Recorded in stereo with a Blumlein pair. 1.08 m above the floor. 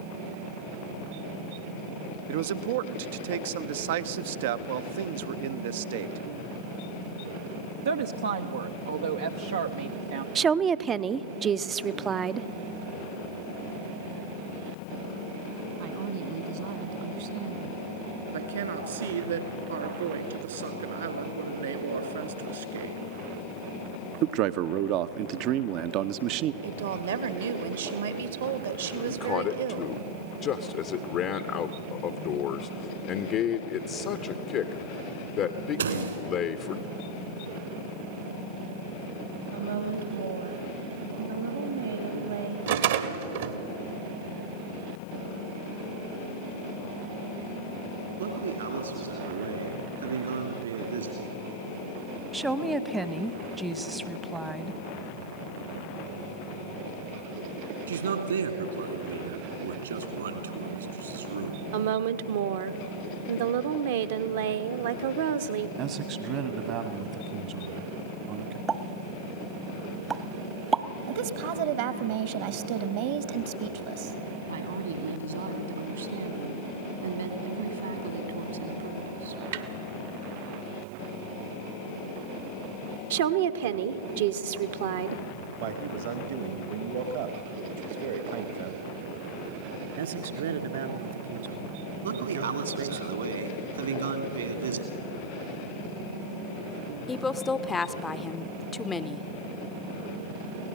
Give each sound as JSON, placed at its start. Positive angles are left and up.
{"t": 2.3, "sound": "a man speaking", "azimuth_deg": -55, "distance_m": 0.6}
{"t": 7.8, "sound": "a woman speaking", "azimuth_deg": -65, "distance_m": 0.6}
{"t": 10.3, "sound": "a woman speaking", "azimuth_deg": -20, "distance_m": 0.6}
{"t": 15.8, "sound": "a woman speaking", "azimuth_deg": -55, "distance_m": 1.7}
{"t": 18.3, "sound": "a woman speaking", "azimuth_deg": -65, "distance_m": 2.5}
{"t": 24.2, "sound": "a man speaking", "azimuth_deg": -40, "distance_m": 0.6}
{"t": 26.6, "sound": "a woman speaking", "azimuth_deg": -60, "distance_m": 1.5}
{"t": 29.1, "sound": "a man speaking", "azimuth_deg": 40, "distance_m": 0.8}
{"t": 35.8, "sound": "a door slam", "azimuth_deg": -70, "distance_m": 2.5}
{"t": 39.5, "sound": "a woman speaking", "azimuth_deg": -70, "distance_m": 2.0}
{"t": 42.7, "sound": "a rattle", "azimuth_deg": -60, "distance_m": 1.4}
{"t": 48.2, "sound": "a man speaking", "azimuth_deg": -70, "distance_m": 2.5}
{"t": 52.3, "sound": "a woman speaking", "azimuth_deg": -5, "distance_m": 0.9}
{"t": 57.9, "sound": "a man speaking", "azimuth_deg": -70, "distance_m": 2.5}
{"t": 61.7, "sound": "a woman speaking", "azimuth_deg": -55, "distance_m": 1.0}
{"t": 65.8, "sound": "a man speaking", "azimuth_deg": -45, "distance_m": 1.3}
{"t": 68.7, "sound": "a pop", "azimuth_deg": -20, "distance_m": 0.9}
{"t": 71.1, "sound": "a woman speaking", "azimuth_deg": -50, "distance_m": 1.3}
{"t": 74.5, "sound": "a woman speaking", "azimuth_deg": -70, "distance_m": 2.5}
{"t": 79.5, "sound": "a snare drum", "azimuth_deg": -60, "distance_m": 1.3}
{"t": 83.1, "sound": "a woman speaking", "azimuth_deg": -55, "distance_m": 1.0}
{"t": 85.6, "sound": "a man speaking", "azimuth_deg": -55, "distance_m": 1.4}
{"t": 90.0, "sound": "a man speaking", "azimuth_deg": -60, "distance_m": 2.0}
{"t": 92.0, "sound": "a man speaking", "azimuth_deg": -70, "distance_m": 2.5}
{"t": 97.1, "sound": "a woman speaking", "azimuth_deg": 15, "distance_m": 0.7}